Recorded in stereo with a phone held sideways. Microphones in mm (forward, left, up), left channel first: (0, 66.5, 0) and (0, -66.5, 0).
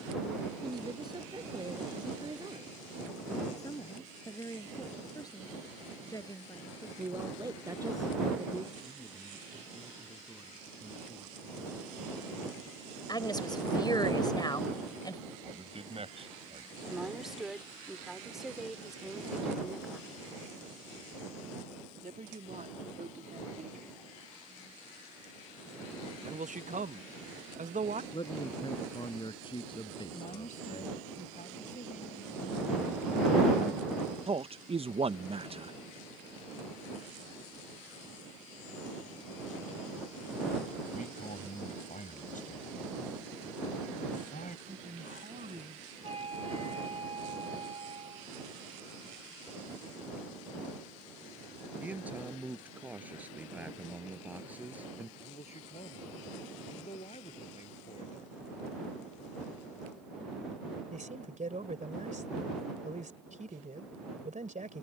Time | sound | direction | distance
0.6 | a woman speaking | 35° right (ahead or behind) | ?
3.6 | a woman speaking | 25° left (ahead or behind) | ?
7.0 | a woman speaking | 25° right (ahead or behind) | ?
8.8 | a man speaking | 20° right (ahead or behind) | ?
13.1 | a woman speaking | 30° left (ahead or behind) | ?
15.4 | a man speaking | 50° right (ahead or behind) | ?
16.9 | a woman speaking | 5° right (ahead or behind) | ?
22.0 | a woman speaking | 70° right (ahead or behind) | ?
26.2 | a man speaking | 70° right (ahead or behind) | ?
28.1 | a man speaking | 40° left (ahead or behind) | ?
30.1 | a woman speaking | 70° left (ahead or behind) | ?
34.3 | a man speaking | 45° right (ahead or behind) | ?
40.9 | a man speaking | 85° left | ?
44.7 | a man speaking | 80° right | ?
46.0 | a flute | 50° right (ahead or behind) | ?
51.8 | a man speaking | 15° right (ahead or behind) | ?
55.2 | a man speaking | 55° left (ahead or behind) | ?
60.9 | a man speaking | 70° right (ahead or behind) | ?